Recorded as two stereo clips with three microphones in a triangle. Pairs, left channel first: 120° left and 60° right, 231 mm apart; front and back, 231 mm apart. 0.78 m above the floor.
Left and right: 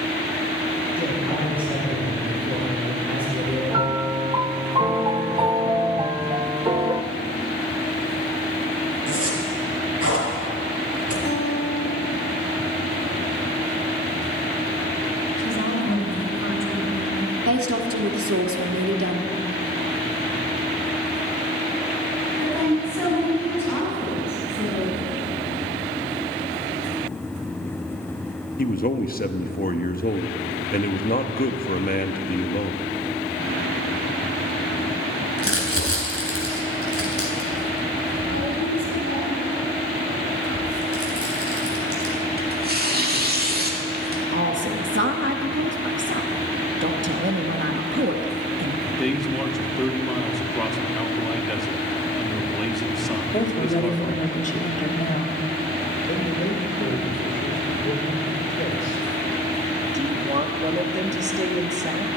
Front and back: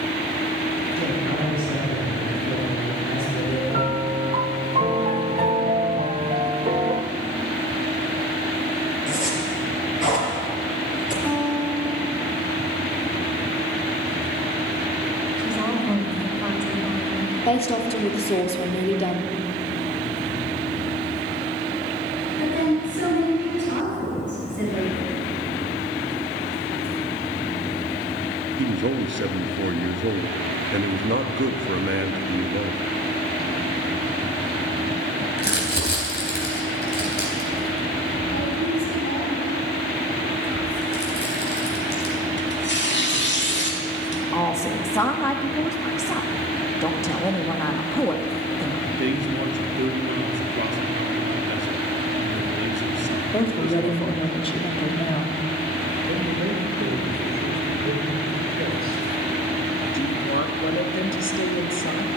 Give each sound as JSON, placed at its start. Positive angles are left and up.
{"t": 1.0, "sound": "a man speaking", "azimuth_deg": 25, "distance_m": 6.5}
{"t": 3.7, "sound": "a piano", "azimuth_deg": -130, "distance_m": 0.8}
{"t": 9.1, "sound": "a zipper", "azimuth_deg": -55, "distance_m": 4.5}
{"t": 11.2, "sound": "a guitar", "azimuth_deg": 80, "distance_m": 1.6}
{"t": 15.4, "sound": "a woman speaking", "azimuth_deg": 95, "distance_m": 3.0}
{"t": 17.4, "sound": "a woman speaking", "azimuth_deg": -65, "distance_m": 1.3}
{"t": 22.4, "sound": "a woman speaking", "azimuth_deg": 40, "distance_m": 7.5}
{"t": 28.6, "sound": "a man speaking", "azimuth_deg": 165, "distance_m": 0.9}
{"t": 35.4, "sound": "crumpling", "azimuth_deg": -45, "distance_m": 3.5}
{"t": 42.4, "sound": "tearing paper", "azimuth_deg": -25, "distance_m": 1.8}
{"t": 44.3, "sound": "a woman speaking", "azimuth_deg": -75, "distance_m": 0.9}
{"t": 48.9, "sound": "a man speaking", "azimuth_deg": -150, "distance_m": 1.2}
{"t": 53.3, "sound": "a woman speaking", "azimuth_deg": 65, "distance_m": 1.3}
{"t": 56.0, "sound": "a man speaking", "azimuth_deg": 160, "distance_m": 2.5}
{"t": 59.9, "sound": "a woman speaking", "azimuth_deg": -10, "distance_m": 1.1}